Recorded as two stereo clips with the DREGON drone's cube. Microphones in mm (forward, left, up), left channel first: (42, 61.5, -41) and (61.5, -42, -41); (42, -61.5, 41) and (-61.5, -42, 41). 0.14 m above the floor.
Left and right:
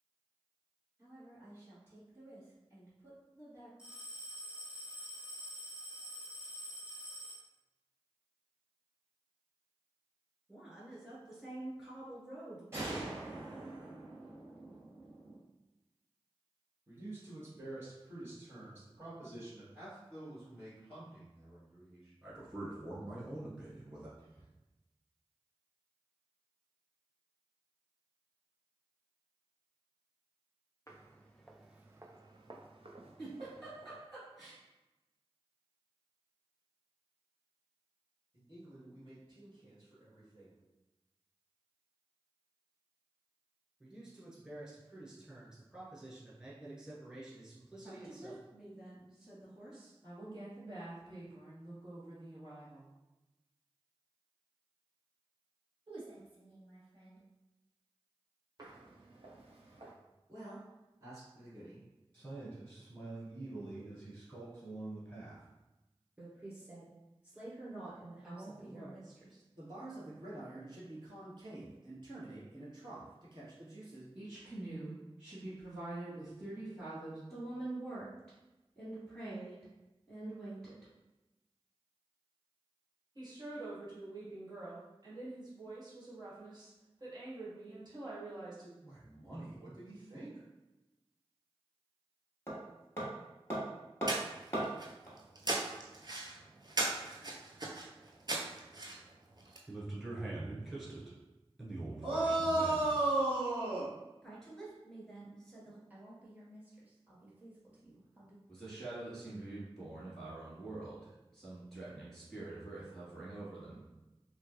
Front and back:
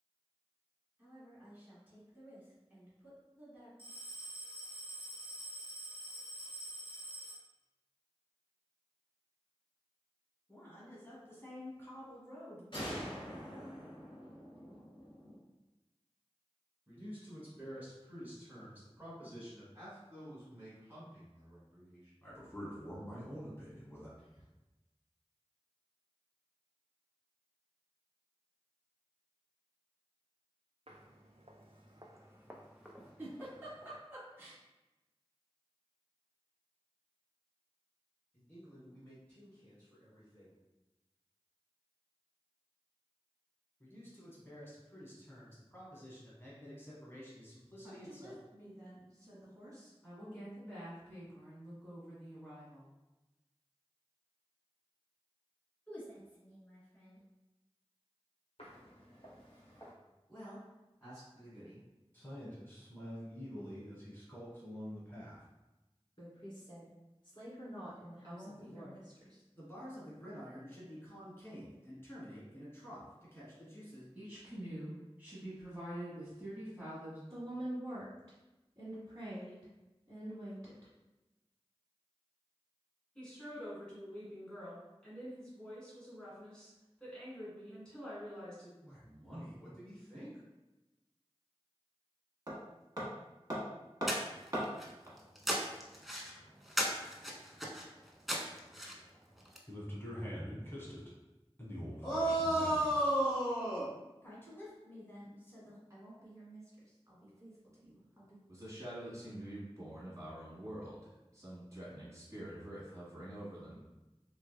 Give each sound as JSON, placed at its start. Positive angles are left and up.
{"t": 1.0, "sound": "a woman speaking", "azimuth_deg": -125, "distance_m": 1.5}
{"t": 3.8, "sound": "a bell", "azimuth_deg": -160, "distance_m": 1.2}
{"t": 10.5, "sound": "a woman speaking", "azimuth_deg": -10, "distance_m": 1.2}
{"t": 12.7, "sound": "a gunshot", "azimuth_deg": -25, "distance_m": 1.5}
{"t": 16.9, "sound": "a man speaking", "azimuth_deg": -125, "distance_m": 1.6}
{"t": 19.7, "sound": "a man speaking", "azimuth_deg": -160, "distance_m": 1.8}
{"t": 22.2, "sound": "a man speaking", "azimuth_deg": -20, "distance_m": 1.3}
{"t": 24.2, "sound": "whispering", "azimuth_deg": 95, "distance_m": 1.7}
{"t": 30.9, "sound": "footsteps", "azimuth_deg": 160, "distance_m": 0.7}
{"t": 33.2, "sound": "a giggle", "azimuth_deg": -170, "distance_m": 1.5}
{"t": 38.3, "sound": "a man speaking", "azimuth_deg": -80, "distance_m": 2.0}
{"t": 43.8, "sound": "a man speaking", "azimuth_deg": -10, "distance_m": 1.0}
{"t": 47.8, "sound": "a woman speaking", "azimuth_deg": -160, "distance_m": 1.3}
{"t": 50.0, "sound": "a woman speaking", "azimuth_deg": -75, "distance_m": 1.6}
{"t": 55.9, "sound": "a woman speaking", "azimuth_deg": -85, "distance_m": 1.8}
{"t": 58.6, "sound": "footsteps", "azimuth_deg": -30, "distance_m": 1.5}
{"t": 60.3, "sound": "a man speaking", "azimuth_deg": -90, "distance_m": 1.9}
{"t": 62.1, "sound": "a man speaking", "azimuth_deg": 35, "distance_m": 1.2}
{"t": 66.2, "sound": "a woman speaking", "azimuth_deg": -10, "distance_m": 2.0}
{"t": 68.2, "sound": "a woman speaking", "azimuth_deg": -165, "distance_m": 1.5}
{"t": 69.6, "sound": "a man speaking", "azimuth_deg": -75, "distance_m": 1.6}
{"t": 74.2, "sound": "a woman speaking", "azimuth_deg": -140, "distance_m": 1.3}
{"t": 77.3, "sound": "a woman speaking", "azimuth_deg": 175, "distance_m": 1.6}
{"t": 83.2, "sound": "a woman speaking", "azimuth_deg": -90, "distance_m": 1.7}
{"t": 88.8, "sound": "a man speaking", "azimuth_deg": -85, "distance_m": 1.7}
{"t": 92.5, "sound": "hammering", "azimuth_deg": 150, "distance_m": 1.0}
{"t": 94.1, "sound": "breathing", "azimuth_deg": -100, "distance_m": 0.5}
{"t": 99.7, "sound": "a man speaking", "azimuth_deg": 5, "distance_m": 1.0}
{"t": 102.0, "sound": "a shout", "azimuth_deg": -70, "distance_m": 1.9}
{"t": 104.2, "sound": "a woman speaking", "azimuth_deg": 25, "distance_m": 1.1}
{"t": 105.9, "sound": "a woman speaking", "azimuth_deg": -145, "distance_m": 1.5}
{"t": 108.5, "sound": "a man speaking", "azimuth_deg": 180, "distance_m": 1.3}